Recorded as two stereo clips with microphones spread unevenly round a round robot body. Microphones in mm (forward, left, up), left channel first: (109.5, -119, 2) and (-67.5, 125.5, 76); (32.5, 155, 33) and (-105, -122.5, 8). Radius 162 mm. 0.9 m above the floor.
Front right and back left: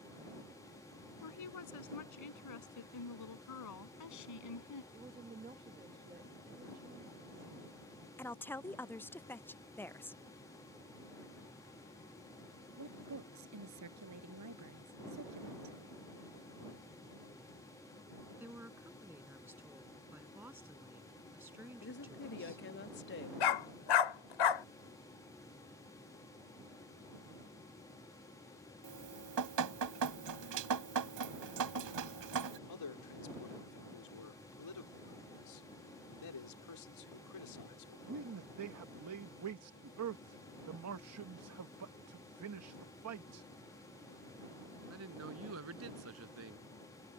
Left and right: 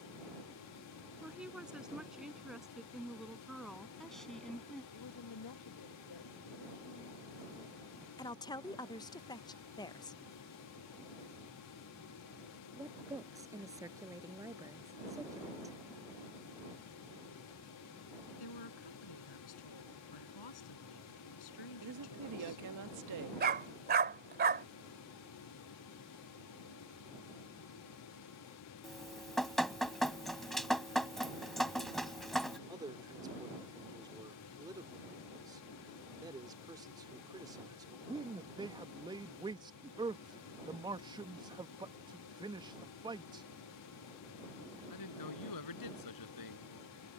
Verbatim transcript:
For he was as much interested in the little girl as she in him. And I'll tell the others to fetch theirs. What books in the circulating libraries circulate? They were accompanied, I was told, by Boston League, a stranger. It is a pity I cannot stay. Other transported articles were political articles. That is, persons who criticize. When they have laid waste the earth, the Martians have but to finish the fight. I didn't know you ever did such a thing.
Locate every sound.
1.2 s a woman speaking: 30° right; by 4.8 s 25° right
4.9 s a woman speaking: 60° left
8.2 s a woman speaking: 10° right
12.8 s a woman speaking: 165° left
18.4 s a woman speaking: 45° left
21.8 s a woman speaking: 100° right
23.4 s a dog barking: 50° right
28.8 s dripping: 150° left
32.7 s a man speaking: 40° right
38.1 s a man speaking: 170° left
44.9 s a man speaking: 85° left